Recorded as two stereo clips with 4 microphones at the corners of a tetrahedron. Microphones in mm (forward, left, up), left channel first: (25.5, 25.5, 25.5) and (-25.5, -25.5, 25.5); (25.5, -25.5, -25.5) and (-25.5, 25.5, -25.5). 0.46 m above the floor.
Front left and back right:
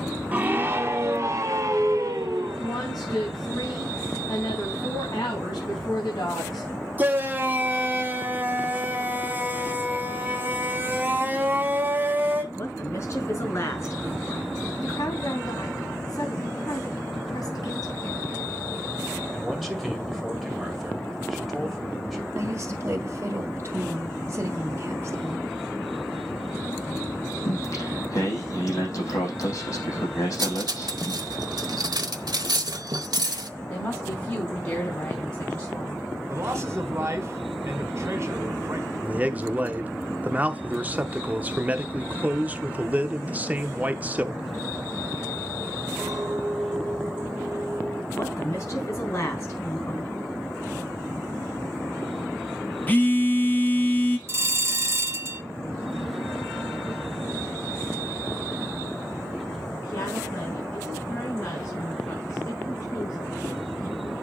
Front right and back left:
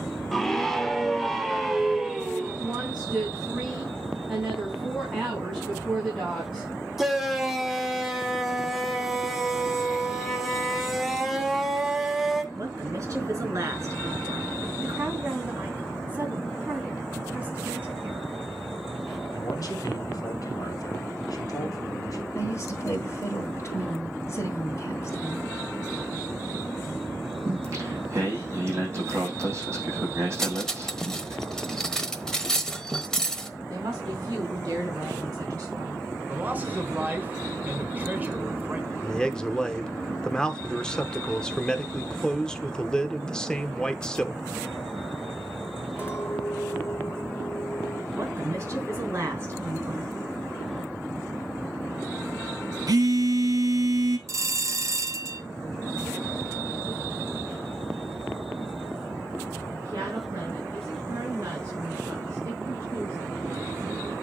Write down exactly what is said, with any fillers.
One stood free, another four hours before the dogs. What the mischief is the last? The crowd round the mic. Suddenly, Harvey pressed into him. Once she came before King Arthur, she told her. I used to play the fiddle between sitting on the capstan. Hej, jag gillar inte att prata så jag ska sjunga istället. There must be few who dare to write in such a song. The losses of life and of treasure were frightening. The eggs are laid. The mouth of the receptacle is hermetically closed with a lid of the same white silk. What the mischief is the last? Piano playing is very nice.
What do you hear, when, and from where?
0.3 s a scream: 120° right, 1.0 m; by 2.9 s 140° right, 1.9 m
2.6 s a woman speaking: 55° left, 4 m
7.0 s a shout: 145° right, 1.5 m
12.5 s a woman speaking: 90° left, 4.5 m
14.8 s a woman speaking: 70° left, 3 m
19.3 s a man speaking: 45° right, 2 m
22.4 s a woman speaking: 80° right, 1.6 m
27.4 s singing: 80° left, 6 m
30.4 s cutlery clinking: 130° right, 1.0 m
33.6 s a woman speaking: 85° left, 3 m
36.3 s a man speaking: 170° right, 1.6 m
39.0 s a man speaking: 110° right, 0.7 m
46.0 s a clink: 95° right, 0.9 m
48.1 s a woman speaking: 80° left, 3.5 m
52.9 s a phone buzzing: 110° left, 1.0 m
54.3 s a bell: 175° left, 0.8 m
59.7 s a woman speaking: 80° left, 4 m